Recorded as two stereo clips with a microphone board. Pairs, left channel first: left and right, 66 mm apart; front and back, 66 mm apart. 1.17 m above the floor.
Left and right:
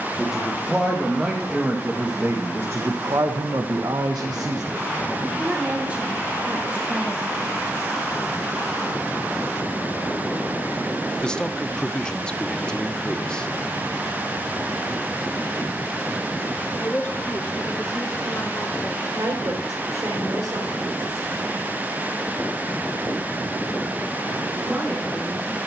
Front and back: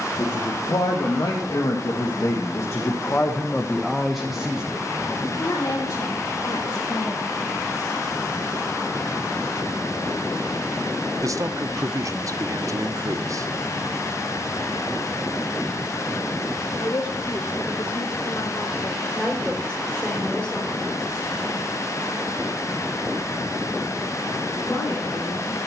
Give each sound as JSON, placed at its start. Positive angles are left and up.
{"t": 0.2, "sound": "a man speaking", "azimuth_deg": -5, "distance_m": 2.0}
{"t": 5.2, "sound": "a woman speaking", "azimuth_deg": -20, "distance_m": 2.0}
{"t": 11.2, "sound": "a man speaking", "azimuth_deg": 165, "distance_m": 0.6}
{"t": 16.8, "sound": "a woman speaking", "azimuth_deg": 30, "distance_m": 1.1}
{"t": 19.1, "sound": "a woman speaking", "azimuth_deg": -75, "distance_m": 4.0}
{"t": 24.6, "sound": "a woman speaking", "azimuth_deg": -10, "distance_m": 6.0}